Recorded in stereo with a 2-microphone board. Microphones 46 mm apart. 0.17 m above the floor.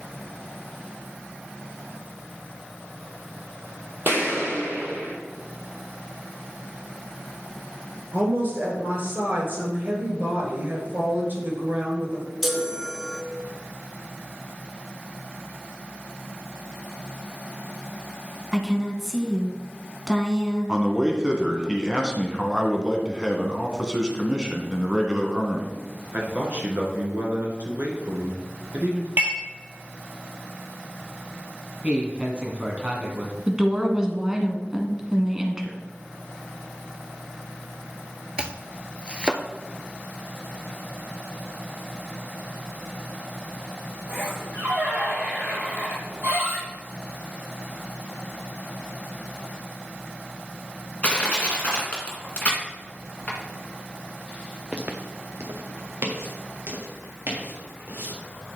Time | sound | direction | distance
4.1 | an explosion | 55° right (ahead or behind) | 2.5 m
8.1 | a woman speaking | 45° right (ahead or behind) | 2.5 m
12.4 | a chime | 5° right (ahead or behind) | 1.2 m
18.5 | a woman speaking | 5° right (ahead or behind) | 1.4 m
20.7 | a man speaking | 20° right (ahead or behind) | 1.5 m
26.1 | a man speaking | 45° right (ahead or behind) | 1.7 m
29.2 | dishes clattering | 55° right (ahead or behind) | 3 m
31.8 | a man speaking | 30° right (ahead or behind) | 1.3 m
33.5 | a woman speaking | 10° right (ahead or behind) | 1.3 m
38.4 | chopping | 25° right (ahead or behind) | 0.7 m
44.1 | a squeak | 75° right (ahead or behind) | 3.5 m
51.0 | crushing | 30° left (ahead or behind) | 1.8 m
54.7 | footsteps | 30° right (ahead or behind) | 1.0 m